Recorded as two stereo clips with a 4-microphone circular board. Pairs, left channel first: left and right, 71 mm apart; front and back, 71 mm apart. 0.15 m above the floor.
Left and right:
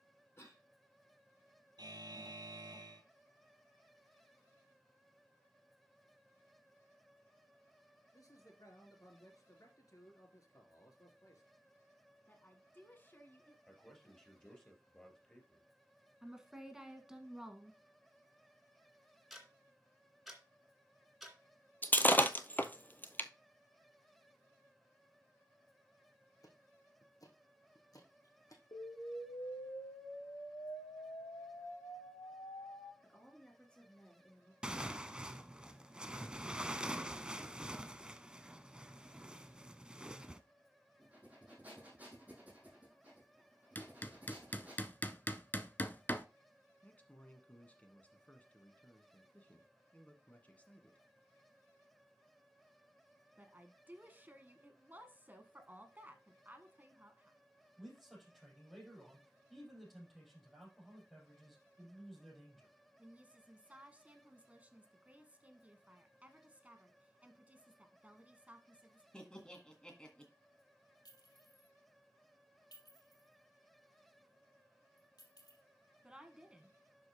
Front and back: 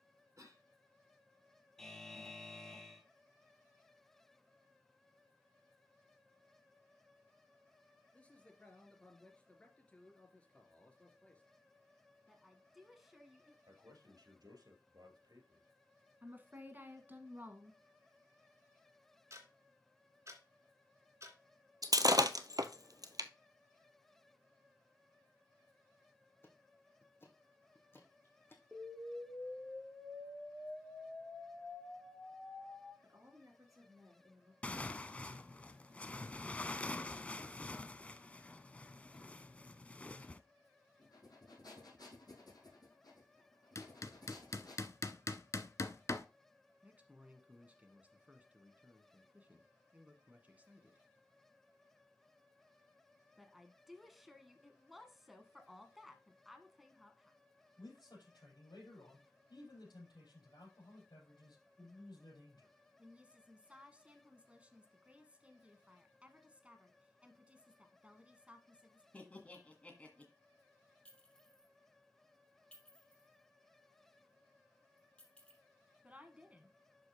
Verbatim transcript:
This is the ground upon which the rectitude of his cause was placed. But I do assure you it... I question Sir Joseph about his paper. I'm afraid I have done wrong. Coonskin was the first to return from fishing and looked much excited. But I do assure you it was so for all that, and I will tell you how it happened. With such a training later on, even the temptations of alcoholic beverages would lose their danger. And uses massage shampoos lotion as the greatest skin beautifier ever discovered, and produces that velvety softness of his skin. But I did.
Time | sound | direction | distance
0.4 | a cough | 140° left | 4 m
1.8 | a buzzer | 80° right | 2 m
8.1 | a man speaking | 70° left | 2.5 m
12.3 | a woman speaking | 95° left | 1.2 m
13.7 | a man speaking | 170° left | 3 m
16.2 | a woman speaking | 165° right | 1.3 m
19.3 | ticking | 175° right | 2 m
21.8 | breaking glass | 150° left | 0.7 m
26.4 | ticking | 60° left | 2 m
28.7 | an explosion | 95° left | 2.5 m
33.0 | a woman speaking | 160° left | 2.5 m
34.6 | tearing paper | 35° right | 0.6 m
41.0 | breathing | 25° right | 4 m
43.8 | hammering | 35° left | 0.6 m
46.8 | a man speaking | 135° left | 1.4 m
53.4 | a woman speaking | 95° right | 1.1 m
57.8 | a man speaking | straight ahead | 5 m
63.0 | a woman speaking | 130° right | 1.1 m
69.1 | laughter | 30° left | 1.5 m
71.0 | a clink | 75° left | 3 m
76.0 | a woman speaking | 145° right | 1.2 m